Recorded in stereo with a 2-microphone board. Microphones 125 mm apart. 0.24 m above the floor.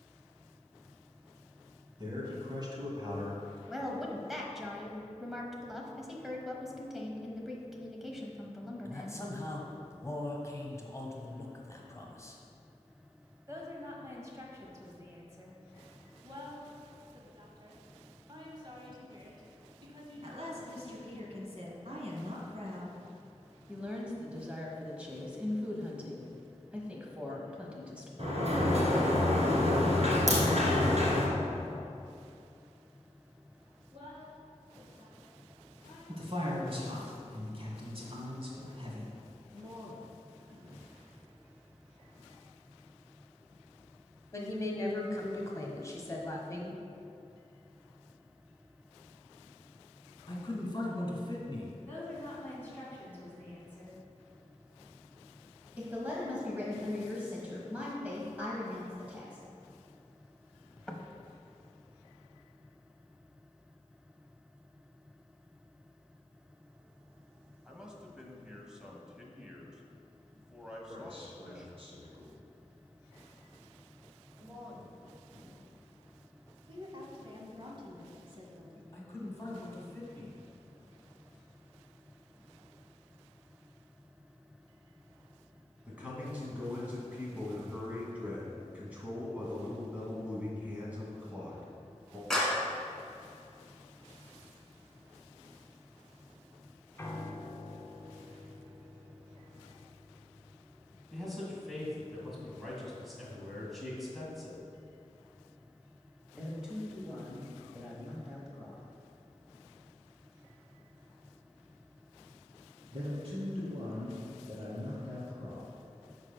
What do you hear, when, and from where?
2.0 s a man speaking: 35° right (ahead or behind), 1.8 m
3.7 s a woman speaking: centre (ahead or behind), 1.0 m
8.8 s a man speaking: 25° left (ahead or behind), 1.1 m
13.5 s a woman speaking: 25° right (ahead or behind), 1.2 m
16.2 s a woman speaking: 35° right (ahead or behind), 1.1 m
20.2 s a woman speaking: 60° right (ahead or behind), 1.7 m
23.7 s a woman speaking: 10° right (ahead or behind), 1.2 m
28.2 s a sliding door: 60° right (ahead or behind), 1.9 m
30.3 s a crack: 65° right (ahead or behind), 2.5 m
33.9 s a woman speaking: 45° right (ahead or behind), 2.5 m
36.1 s a man speaking: 50° right (ahead or behind), 1.7 m
39.5 s a man speaking: 35° right (ahead or behind), 2 m
44.3 s a woman speaking: 25° left (ahead or behind), 1.1 m
50.3 s a man speaking: 35° left (ahead or behind), 1.5 m
51.9 s a woman speaking: 15° left (ahead or behind), 2.5 m
55.8 s a woman speaking: 10° right (ahead or behind), 1.4 m
60.9 s knocking: 10° left (ahead or behind), 0.6 m
67.7 s a man speaking: 5° right (ahead or behind), 1.1 m
70.9 s a man speaking: 50° right (ahead or behind), 2.0 m
74.4 s a man speaking: 5° right (ahead or behind), 1.4 m
76.7 s a woman speaking: 40° right (ahead or behind), 1.4 m
78.9 s a man speaking: 20° left (ahead or behind), 1.8 m
85.8 s a man speaking: 10° right (ahead or behind), 2.0 m
92.3 s a clap: 5° left (ahead or behind), 1.5 m
97.0 s a piano: 20° left (ahead or behind), 0.9 m
101.1 s a man speaking: centre (ahead or behind), 2 m
106.3 s a man speaking: 5° right (ahead or behind), 1.6 m
112.9 s a man speaking: 45° right (ahead or behind), 2.5 m